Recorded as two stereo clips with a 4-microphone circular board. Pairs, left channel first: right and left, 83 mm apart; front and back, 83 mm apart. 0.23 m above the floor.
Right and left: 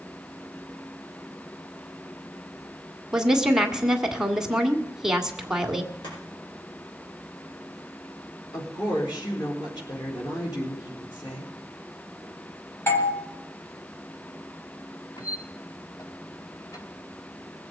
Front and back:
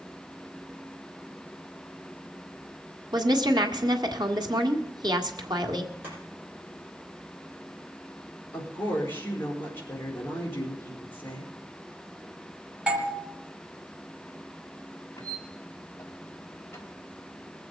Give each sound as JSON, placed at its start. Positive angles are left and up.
{"t": 3.1, "sound": "a woman speaking", "azimuth_deg": 170, "distance_m": 1.8}
{"t": 6.0, "sound": "chopping", "azimuth_deg": -115, "distance_m": 7.5}
{"t": 8.5, "sound": "a woman speaking", "azimuth_deg": -65, "distance_m": 4.0}
{"t": 12.9, "sound": "a doorbell", "azimuth_deg": -115, "distance_m": 1.8}
{"t": 15.2, "sound": "a squeak", "azimuth_deg": -55, "distance_m": 1.5}